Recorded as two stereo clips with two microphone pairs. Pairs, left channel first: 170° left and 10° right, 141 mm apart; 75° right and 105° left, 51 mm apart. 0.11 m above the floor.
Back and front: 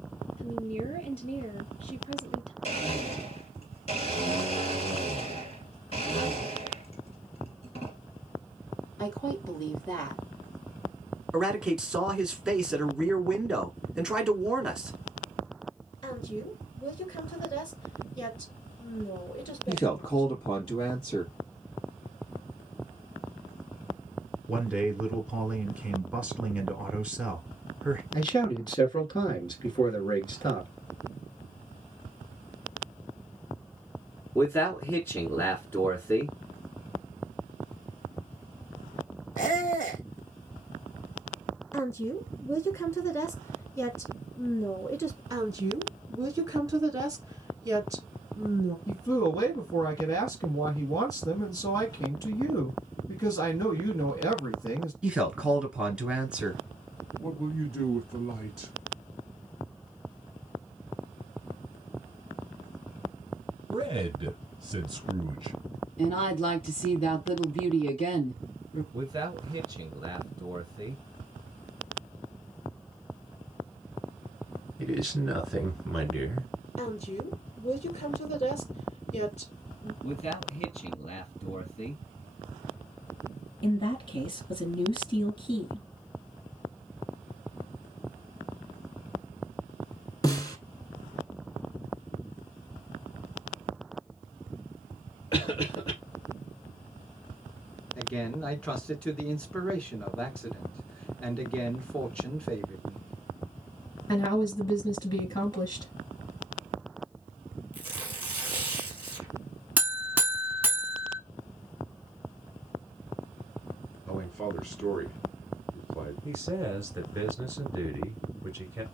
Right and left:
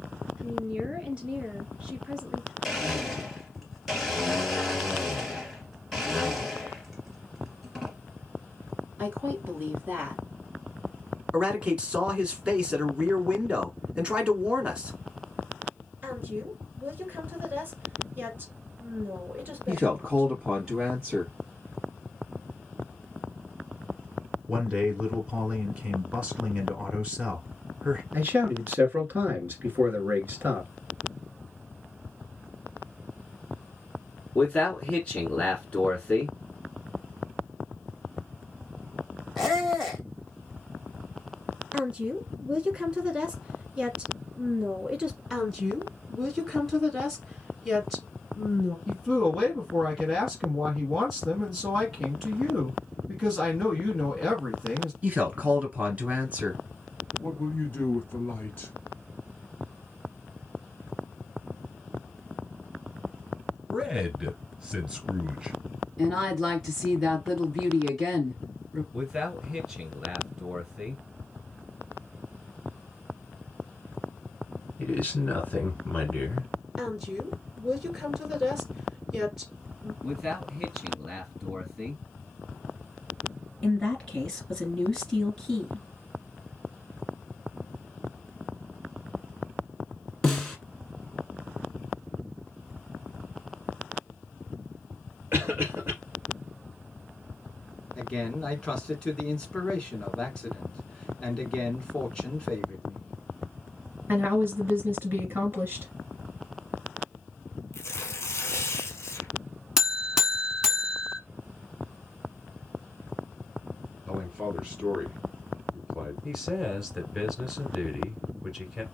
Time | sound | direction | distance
0.4 | a woman speaking | 165° left | 1.7 m
2.6 | a blender | 170° right | 2.5 m
9.0 | a woman speaking | 125° left | 1.8 m
11.3 | a man speaking | 70° left | 1.1 m
16.0 | a woman speaking | 130° left | 2 m
19.7 | a woman speaking | 170° left | 1.5 m
24.5 | a man speaking | 65° left | 1.2 m
28.1 | a man speaking | 130° left | 1.5 m
34.4 | a man speaking | 130° right | 1.3 m
39.4 | a squeak | 170° right | 1.6 m
41.7 | a woman speaking | 140° left | 1.2 m
45.3 | a woman speaking | 5° left | 1.2 m
48.9 | a man speaking | 175° right | 1.2 m
55.0 | a woman speaking | 70° left | 1.4 m
57.2 | a man speaking | 95° right | 1.2 m
63.7 | a man speaking | 25° left | 1.4 m
66.0 | a woman speaking | 160° right | 2.5 m
68.9 | a man speaking | 25° left | 1.5 m
74.8 | a man speaking | 95° right | 1.7 m
76.8 | a woman speaking | straight behind | 1.9 m
80.0 | a man speaking | 175° right | 2.5 m
83.6 | a woman speaking | 150° right | 1.8 m
90.2 | a snare drum | 150° right | 1.0 m
95.3 | a cough | 115° left | 2.0 m
98.0 | a man speaking | 120° right | 1.3 m
104.1 | a woman speaking | 120° left | 2 m
107.7 | tearing paper | 90° right | 1.3 m
109.8 | a buzzer | 45° left | 0.8 m
114.1 | a man speaking | 90° left | 1.7 m
116.2 | a man speaking | 35° left | 1.3 m